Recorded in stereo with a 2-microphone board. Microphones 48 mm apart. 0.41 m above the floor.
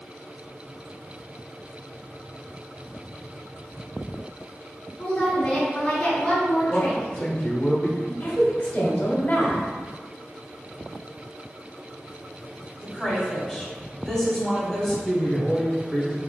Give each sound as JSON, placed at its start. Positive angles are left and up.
{"t": 5.0, "sound": "a woman speaking", "side_deg": 30, "distance_m": 1.7}
{"t": 6.7, "sound": "a man speaking", "side_deg": 40, "distance_m": 1.0}
{"t": 8.1, "sound": "a woman speaking", "side_deg": 40, "distance_m": 1.2}
{"t": 12.8, "sound": "a woman speaking", "side_deg": 10, "distance_m": 0.8}
{"t": 15.1, "sound": "a man speaking", "side_deg": -5, "distance_m": 1.4}